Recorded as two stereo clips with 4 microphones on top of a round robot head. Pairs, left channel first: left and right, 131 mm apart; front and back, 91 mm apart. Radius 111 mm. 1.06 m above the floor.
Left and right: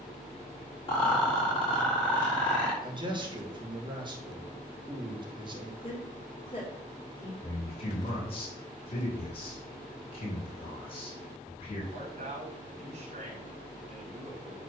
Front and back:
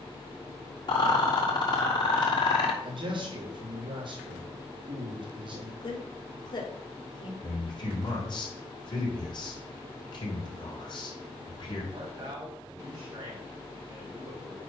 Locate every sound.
0.9 s a rattle: 35° left, 4.5 m
2.8 s a man speaking: 145° right, 3 m
5.8 s a woman speaking: 35° left, 3.5 m
7.4 s a man speaking: 35° left, 4 m
11.9 s a man speaking: 120° right, 3 m